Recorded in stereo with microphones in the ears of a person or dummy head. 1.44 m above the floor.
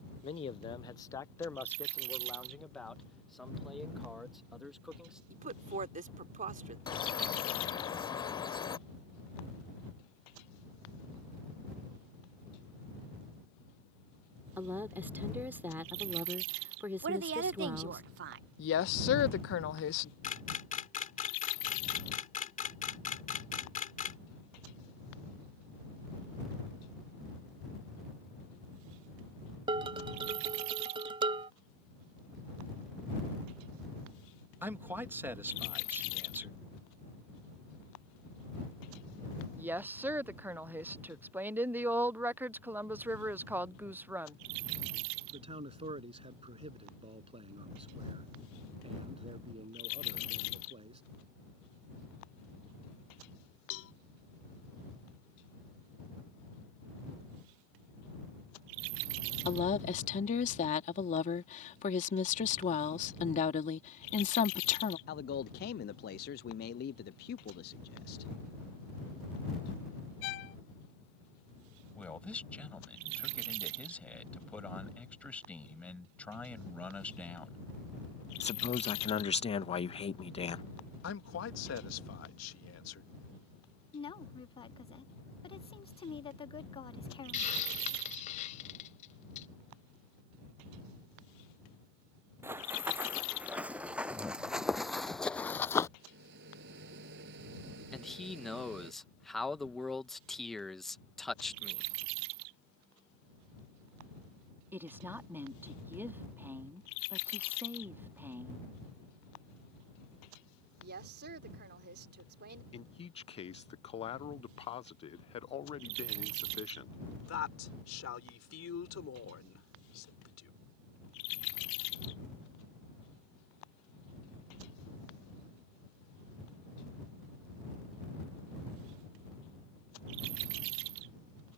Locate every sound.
0.2 s a man speaking: 45° left (ahead or behind); by 5.2 s 10° left (ahead or behind)
5.3 s a woman speaking: 50° right (ahead or behind)
6.9 s a bird: 15° left (ahead or behind)
14.6 s a woman speaking: 5° right (ahead or behind)
17.0 s a woman speaking: 55° right (ahead or behind)
18.6 s a woman speaking: 70° left (ahead or behind)
20.2 s a camera shutter: 35° left (ahead or behind)
29.7 s dishes clattering: 20° right (ahead or behind)
34.6 s a man speaking: 5° right (ahead or behind)
39.6 s a woman speaking: 20° right (ahead or behind)
45.3 s a man speaking: 40° right (ahead or behind)
53.7 s a cowbell: 85° left
59.5 s a woman speaking: 55° left (ahead or behind)
65.1 s a man speaking: 55° left (ahead or behind)
70.2 s a violin: 45° left (ahead or behind)
72.0 s a man speaking: 20° left (ahead or behind)
78.4 s a man speaking: 25° left (ahead or behind)
81.0 s a man speaking: 70° left (ahead or behind)
83.9 s a woman speaking: 20° left (ahead or behind)
87.3 s a hiss: 50° left (ahead or behind)
92.4 s running footsteps: 5° right (ahead or behind); by 95.9 s 30° left (ahead or behind)
96.0 s a rattle: 55° right (ahead or behind)
97.9 s a man speaking: 15° left (ahead or behind)
104.7 s a woman speaking: 20° right (ahead or behind)
110.8 s a woman speaking: 65° right (ahead or behind)
112.7 s a man speaking: 25° left (ahead or behind)
117.3 s a woman speaking: 75° left (ahead or behind)